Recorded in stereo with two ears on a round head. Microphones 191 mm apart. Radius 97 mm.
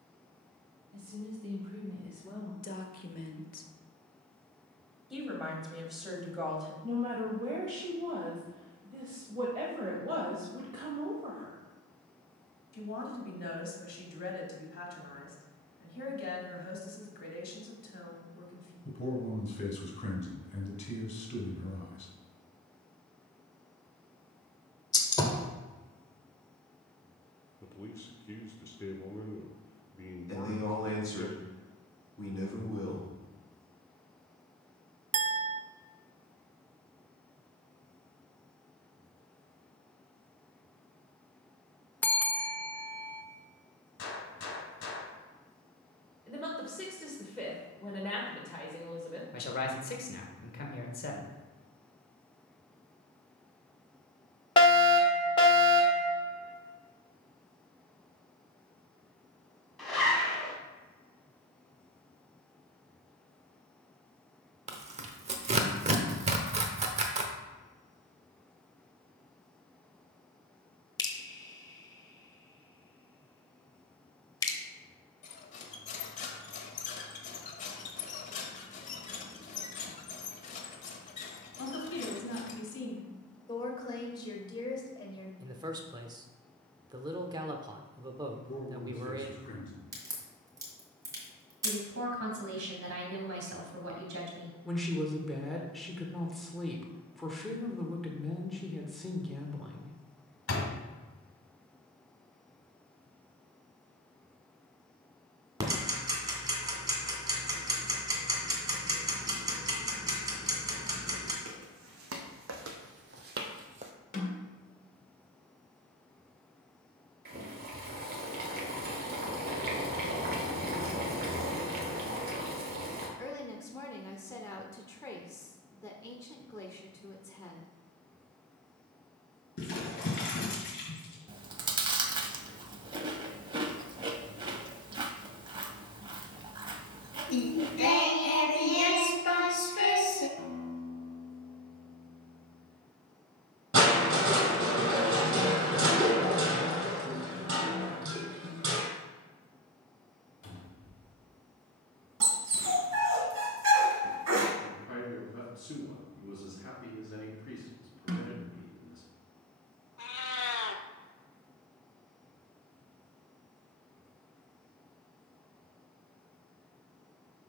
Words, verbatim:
As soon as the improvement is well. Document. He reminds me of Sir Dugald. No matter where she was, this, whatever it was, would come over her. She wanted to be noticed, but she dreaded to be patronized. And here again, her hostess's gradations of tone were confused. The poor woman's face was crimson, and the tears stood in her eyes. The police accused the stableman of being... And they all answered, "We never will." Sixth is the fifth, when anathematizing Elizabeth. I shall rise at six now, and come here at seven. Your dearest and your... In the first place, the little gallipot of a boat poor that we were in. It is poor consolation that I know myself for what you judge me. When she was in bed, she could not sleep, for fear of the wicked men she had seen gambling. The ancient glacier to its head.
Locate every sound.
0.9 s a woman speaking: 45° right (ahead or behind), 2.5 m; by 2.5 s 15° left (ahead or behind), 1.4 m
2.6 s a woman speaking: 40° left (ahead or behind), 1.3 m
5.1 s a woman speaking: centre (ahead or behind), 2 m
6.8 s a woman speaking: 20° right (ahead or behind), 1.5 m
12.7 s a woman speaking: 50° left (ahead or behind), 2.5 m
18.9 s a man speaking: 30° left (ahead or behind), 1.9 m
24.9 s a gunshot: 20° left (ahead or behind), 1.1 m
27.6 s a man speaking: 15° left (ahead or behind), 0.8 m
30.3 s a man speaking: 15° left (ahead or behind), 3.5 m
35.1 s a clink: 35° right (ahead or behind), 0.6 m
42.0 s a bell: 10° left (ahead or behind), 0.6 m
44.0 s a gunshot: 65° left (ahead or behind), 2.5 m
46.3 s a woman speaking: 5° left (ahead or behind), 1.4 m
49.3 s a man speaking: 45° left (ahead or behind), 1.2 m
54.6 s a fire alarm: 25° left (ahead or behind), 1.8 m
59.8 s a zipper: centre (ahead or behind), 3 m
64.7 s tearing paper: 30° right (ahead or behind), 1.0 m
71.0 s dripping: 20° left (ahead or behind), 1.0 m
75.2 s cutlery clinking: 35° left (ahead or behind), 1.0 m
81.6 s a woman speaking: 60° left (ahead or behind), 2.5 m
83.5 s a woman speaking: 20° left (ahead or behind), 1.9 m
85.4 s a man speaking: 20° right (ahead or behind), 0.7 m
88.3 s a man speaking: 40° left (ahead or behind), 4 m
89.9 s a crack: 15° right (ahead or behind), 2.5 m
91.6 s a woman speaking: 70° right (ahead or behind), 2.5 m
94.7 s a woman speaking: centre (ahead or behind), 1.3 m
100.5 s a door slam: 65° left (ahead or behind), 1.7 m
105.6 s ticking: 20° right (ahead or behind), 1.8 m
111.5 s footsteps: 75° right (ahead or behind), 1.9 m; by 113.9 s 30° right (ahead or behind), 0.9 m
114.1 s a snare drum: 40° left (ahead or behind), 1.7 m
117.2 s boiling: 45° right (ahead or behind), 1.7 m
123.2 s a woman speaking: 15° left (ahead or behind), 0.9 m
129.6 s crumpling: 55° left (ahead or behind), 4 m
131.3 s chewing: 20° right (ahead or behind), 0.5 m
137.3 s singing: 80° left, 1.2 m
140.4 s a guitar: 45° right (ahead or behind), 1.8 m
143.7 s crushing: 65° right (ahead or behind), 3.5 m
150.4 s a cupboard door: 40° left (ahead or behind), 3 m
152.2 s a dog barking: 85° right, 2.5 m
154.6 s a man speaking: 40° left (ahead or behind), 3.5 m
158.1 s a snare drum: 45° right (ahead or behind), 1.2 m
160.0 s a cat meowing: 70° left (ahead or behind), 0.9 m